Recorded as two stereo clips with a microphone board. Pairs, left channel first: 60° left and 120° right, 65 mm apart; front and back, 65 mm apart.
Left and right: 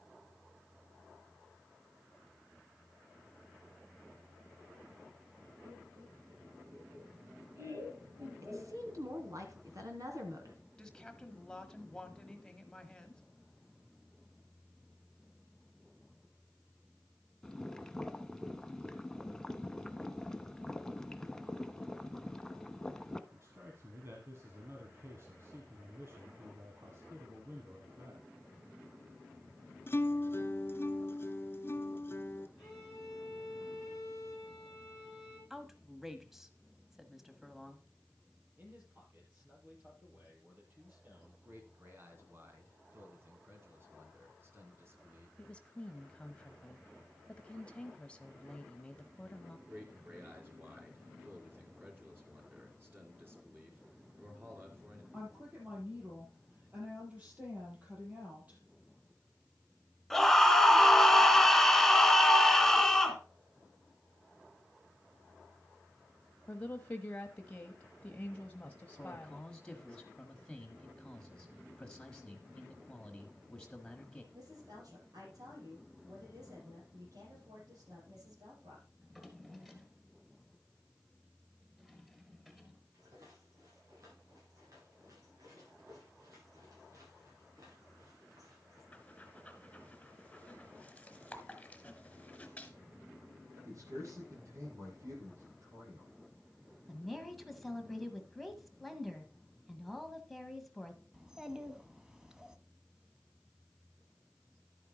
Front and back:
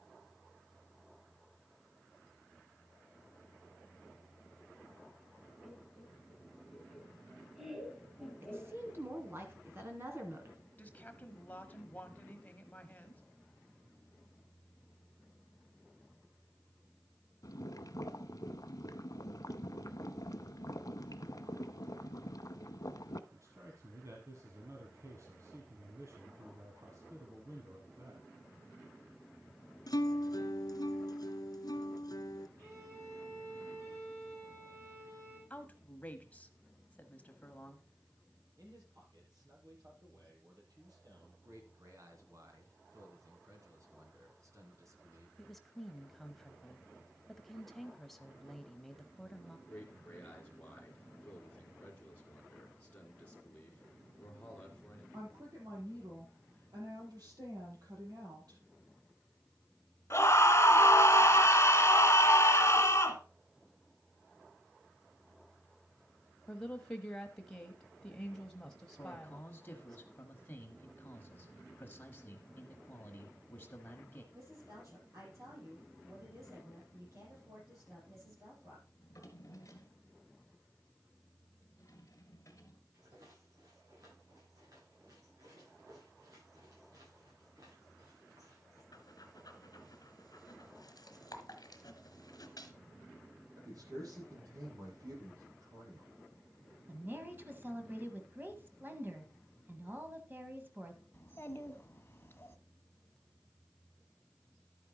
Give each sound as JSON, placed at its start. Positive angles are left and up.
{"t": 5.6, "sound": "laughter", "azimuth_deg": -90, "distance_m": 2.0}
{"t": 8.4, "sound": "a woman speaking", "azimuth_deg": -135, "distance_m": 2.5}
{"t": 10.8, "sound": "a woman speaking", "azimuth_deg": 0, "distance_m": 1.2}
{"t": 17.4, "sound": "boiling", "azimuth_deg": -25, "distance_m": 0.6}
{"t": 23.3, "sound": "a man speaking", "azimuth_deg": -160, "distance_m": 1.6}
{"t": 29.9, "sound": "a guitar", "azimuth_deg": 5, "distance_m": 0.7}
{"t": 32.6, "sound": "a violin", "azimuth_deg": 145, "distance_m": 5.0}
{"t": 35.5, "sound": "a woman speaking", "azimuth_deg": -45, "distance_m": 1.2}
{"t": 38.6, "sound": "a man speaking", "azimuth_deg": 180, "distance_m": 7.0}
{"t": 41.5, "sound": "a man speaking", "azimuth_deg": -165, "distance_m": 2.5}
{"t": 45.4, "sound": "a woman speaking", "azimuth_deg": 85, "distance_m": 1.0}
{"t": 49.7, "sound": "a man speaking", "azimuth_deg": -70, "distance_m": 3.5}
{"t": 55.1, "sound": "a woman speaking", "azimuth_deg": 170, "distance_m": 6.0}
{"t": 60.1, "sound": "a scream", "azimuth_deg": -30, "distance_m": 2.0}
{"t": 66.5, "sound": "a woman speaking", "azimuth_deg": 65, "distance_m": 1.0}
{"t": 69.0, "sound": "a man speaking", "azimuth_deg": -5, "distance_m": 1.1}
{"t": 74.3, "sound": "a woman speaking", "azimuth_deg": -140, "distance_m": 6.0}
{"t": 79.0, "sound": "a drawer", "azimuth_deg": -40, "distance_m": 1.8}
{"t": 82.9, "sound": "a rattle", "azimuth_deg": -155, "distance_m": 7.5}
{"t": 88.9, "sound": "breathing", "azimuth_deg": -10, "distance_m": 1.2}
{"t": 93.6, "sound": "a man speaking", "azimuth_deg": -160, "distance_m": 7.0}
{"t": 96.9, "sound": "a woman speaking", "azimuth_deg": 145, "distance_m": 1.5}
{"t": 101.1, "sound": "a child speaking", "azimuth_deg": -45, "distance_m": 1.0}